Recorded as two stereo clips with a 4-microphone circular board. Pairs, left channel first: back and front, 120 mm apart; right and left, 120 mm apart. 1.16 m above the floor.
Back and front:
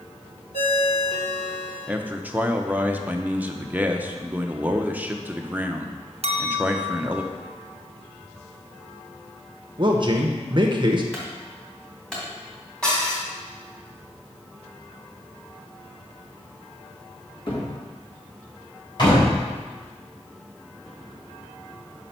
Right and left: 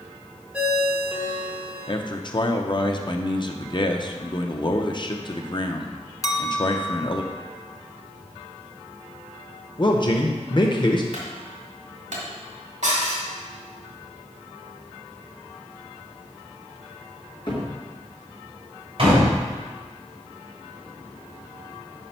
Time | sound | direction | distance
0.5 | a ringtone | 170° left | 2.0 m
1.9 | a man speaking | 70° right | 0.6 m
6.2 | a clink | 30° right | 0.6 m
9.8 | a man speaking | 45° right | 0.7 m
11.1 | a clunk | 95° left | 2 m
12.8 | dishes clattering | 95° left | 2 m
17.5 | a cupboard door | 140° right | 1.2 m
19.0 | a door slam | 130° left | 3 m